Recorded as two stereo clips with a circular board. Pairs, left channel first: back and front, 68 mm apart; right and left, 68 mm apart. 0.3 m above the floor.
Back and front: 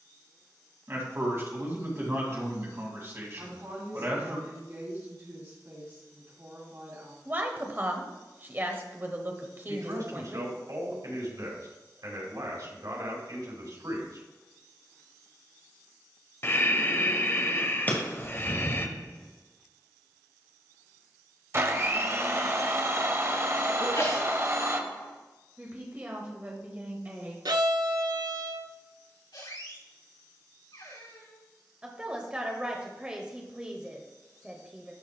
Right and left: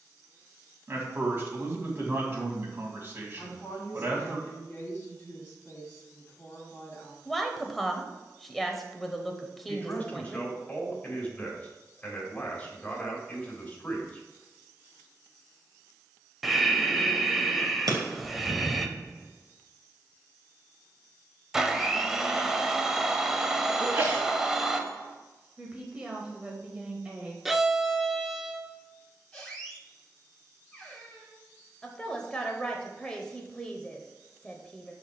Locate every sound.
0.9 s a man speaking: 40° left, 2.5 m
3.4 s a woman speaking: 30° right, 1.9 m
7.2 s a woman speaking: 5° right, 1.0 m
9.7 s a man speaking: 20° right, 3.5 m
16.4 s breathing: 175° left, 0.7 m
17.9 s breaking glass: 115° left, 2.5 m
21.5 s a blender: 10° left, 0.8 m
23.8 s a sneeze: 150° left, 3.5 m
25.6 s a woman speaking: 30° left, 1.2 m
27.4 s a violin: straight ahead, 0.7 m
29.3 s a squeak: 170° right, 3.5 m
31.8 s a woman speaking: 40° right, 0.9 m